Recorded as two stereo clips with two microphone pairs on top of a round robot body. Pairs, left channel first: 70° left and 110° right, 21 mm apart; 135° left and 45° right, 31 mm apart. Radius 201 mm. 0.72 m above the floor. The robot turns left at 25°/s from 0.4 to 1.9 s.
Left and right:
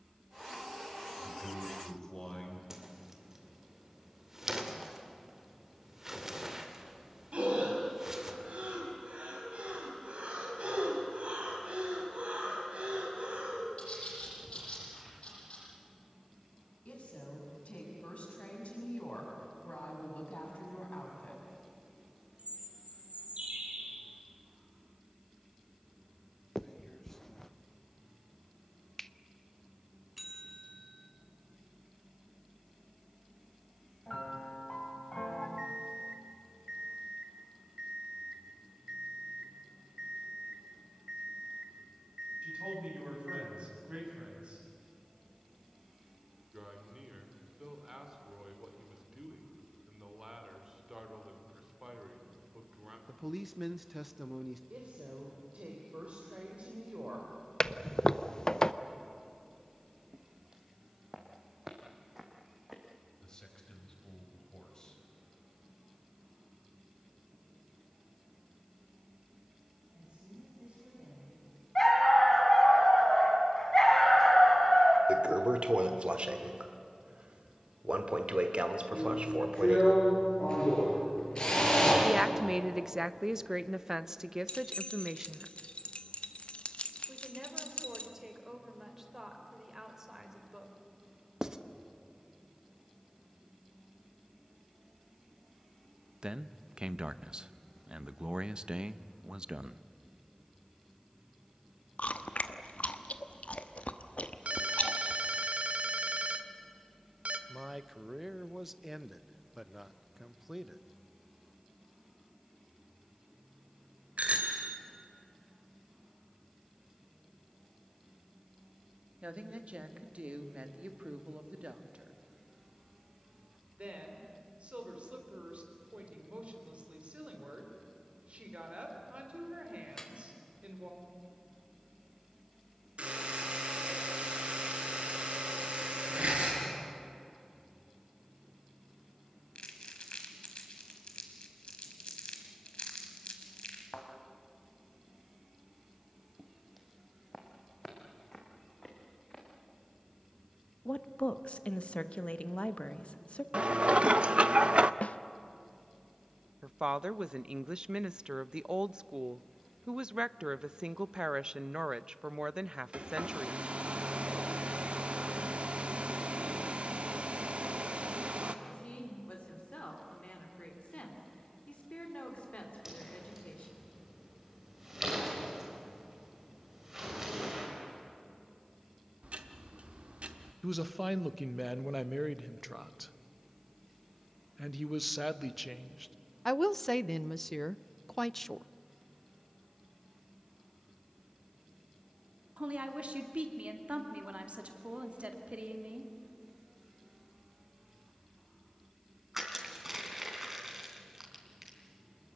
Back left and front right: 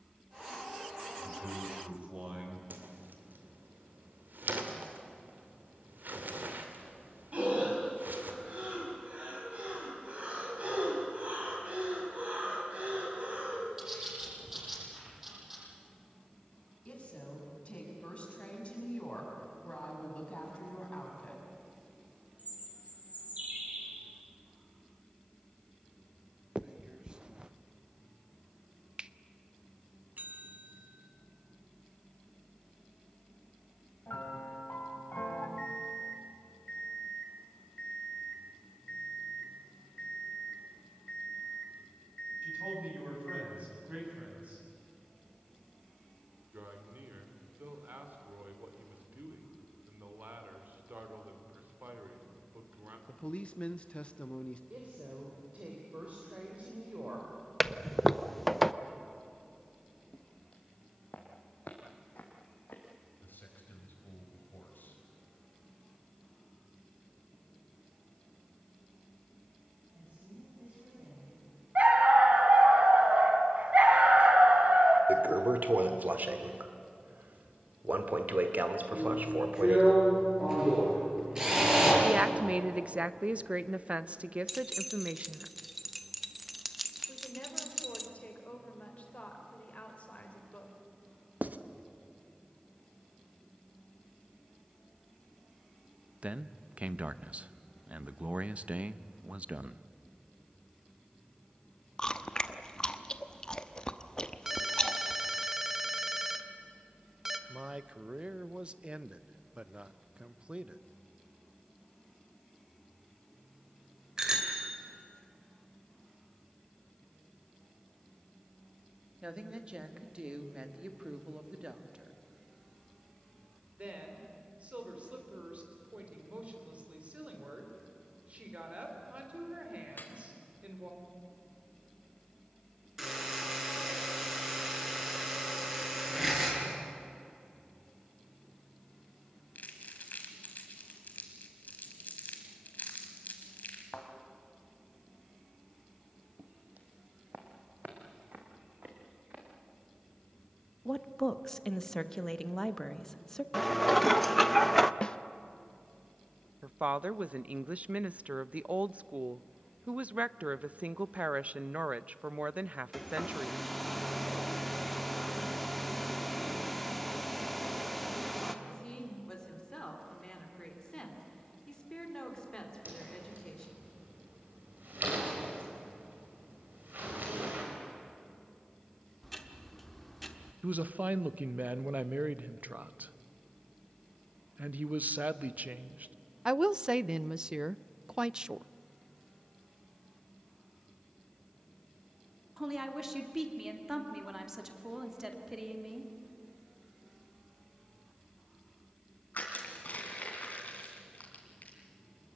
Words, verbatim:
Continues to flying. If so, take first train to New York, where I will look after your outfit. She told me you were friends, great friends. Drawing near, Phil asked Roy what he was doing, and the latter, startled and perspiring, looked around. The policeman's testimony. If so, take first train to New York. The sexton's old horse. As soon as this were done, the Gerber toilet flushing. one point two eight gallons per flush, four point eight. The act made it exactly as great an offense to give such information. We can never afford to take overmuch thought for the outsides of books. Then came darkness, and the glorious day was done. My career was ended, but not completed. Nothing that Jack could do met the approval of the doctor. Then, Silver Slippers pointing motionlessly ceilingward, she got up onto her hands and walked. What books in the circulating libraries? Cir- Her father was an English minister of the old school, who was rector of a single parish in Norwich for more than half a century. He was himself a man of great sense. He spared no expense for their education. He was a fine-looking man when I married him, Trot. And he was sadly changed. I will say then, monsieur, quite short. Only I wish you'd beat me and thump me when I'm such a fool instead of pitying me.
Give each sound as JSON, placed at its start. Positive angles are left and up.
{"t": 1.2, "sound": "a man speaking", "azimuth_deg": 20, "distance_m": 4.5}
{"t": 2.7, "sound": "a whoosh", "azimuth_deg": -40, "distance_m": 2.5}
{"t": 7.3, "sound": "breathing", "azimuth_deg": -85, "distance_m": 5.5}
{"t": 13.8, "sound": "a bird", "azimuth_deg": 35, "distance_m": 9.0}
{"t": 16.9, "sound": "a woman speaking", "azimuth_deg": 85, "distance_m": 6.0}
{"t": 22.4, "sound": "a bird", "azimuth_deg": -85, "distance_m": 8.0}
{"t": 26.6, "sound": "a finger snap", "azimuth_deg": 0, "distance_m": 0.9}
{"t": 30.2, "sound": "a bell", "azimuth_deg": -25, "distance_m": 2.5}
{"t": 34.1, "sound": "a piano", "azimuth_deg": 125, "distance_m": 4.5}
{"t": 35.6, "sound": "an alarm clock", "azimuth_deg": -155, "distance_m": 3.5}
{"t": 42.4, "sound": "a man speaking", "azimuth_deg": -80, "distance_m": 8.0}
{"t": 46.5, "sound": "a man speaking", "azimuth_deg": -45, "distance_m": 3.0}
{"t": 53.1, "sound": "a man speaking", "azimuth_deg": 170, "distance_m": 0.9}
{"t": 54.7, "sound": "a woman speaking", "azimuth_deg": -85, "distance_m": 3.5}
{"t": 57.6, "sound": "a toilet flushing", "azimuth_deg": 45, "distance_m": 1.1}
{"t": 60.1, "sound": "footsteps", "azimuth_deg": -150, "distance_m": 1.1}
{"t": 63.2, "sound": "a man speaking", "azimuth_deg": 125, "distance_m": 4.5}
{"t": 69.9, "sound": "a woman speaking", "azimuth_deg": -65, "distance_m": 8.5}
{"t": 71.8, "sound": "a dog barking", "azimuth_deg": 0, "distance_m": 3.0}
{"t": 75.1, "sound": "a toilet flushing", "azimuth_deg": -75, "distance_m": 1.1}
{"t": 78.9, "sound": "a drill", "azimuth_deg": 20, "distance_m": 9.0}
{"t": 82.0, "sound": "a woman speaking", "azimuth_deg": -55, "distance_m": 1.0}
{"t": 84.5, "sound": "keys jangling", "azimuth_deg": 40, "distance_m": 1.3}
{"t": 87.1, "sound": "a woman speaking", "azimuth_deg": 180, "distance_m": 3.5}
{"t": 91.4, "sound": "writing", "azimuth_deg": -50, "distance_m": 1.3}
{"t": 96.2, "sound": "a man speaking", "azimuth_deg": -70, "distance_m": 1.0}
{"t": 102.0, "sound": "chewing", "azimuth_deg": 70, "distance_m": 1.1}
{"t": 104.5, "sound": "a ringtone", "azimuth_deg": -125, "distance_m": 1.2}
{"t": 107.5, "sound": "a man speaking", "azimuth_deg": -40, "distance_m": 1.1}
{"t": 114.2, "sound": "a bicycle bell", "azimuth_deg": -115, "distance_m": 3.0}
{"t": 119.2, "sound": "a woman speaking", "azimuth_deg": -100, "distance_m": 1.8}
{"t": 123.8, "sound": "a woman speaking", "azimuth_deg": -90, "distance_m": 4.0}
{"t": 129.9, "sound": "dripping", "azimuth_deg": 135, "distance_m": 2.5}
{"t": 133.0, "sound": "a buzzer", "azimuth_deg": -120, "distance_m": 7.5}
{"t": 139.6, "sound": "crumpling", "azimuth_deg": 110, "distance_m": 0.9}
{"t": 143.9, "sound": "a thud", "azimuth_deg": 85, "distance_m": 2.5}
{"t": 146.4, "sound": "footsteps", "azimuth_deg": -20, "distance_m": 1.4}
{"t": 150.8, "sound": "a woman speaking", "azimuth_deg": 60, "distance_m": 1.3}
{"t": 153.5, "sound": "dishes clattering", "azimuth_deg": -135, "distance_m": 0.7}
{"t": 155.0, "sound": "a snare drum", "azimuth_deg": 70, "distance_m": 0.6}
{"t": 156.6, "sound": "a woman speaking", "azimuth_deg": -70, "distance_m": 0.6}
{"t": 162.9, "sound": "a hair dryer", "azimuth_deg": -135, "distance_m": 1.2}
{"t": 168.7, "sound": "a woman speaking", "azimuth_deg": 70, "distance_m": 3.5}
{"t": 172.8, "sound": "a whoosh", "azimuth_deg": -40, "distance_m": 6.0}
{"t": 179.2, "sound": "ticking", "azimuth_deg": -140, "distance_m": 0.9}
{"t": 180.6, "sound": "a man speaking", "azimuth_deg": -25, "distance_m": 0.9}
{"t": 186.4, "sound": "a woman speaking", "azimuth_deg": -5, "distance_m": 0.6}
{"t": 192.6, "sound": "a woman speaking", "azimuth_deg": -115, "distance_m": 2.5}
{"t": 199.3, "sound": "crushing", "azimuth_deg": 175, "distance_m": 3.0}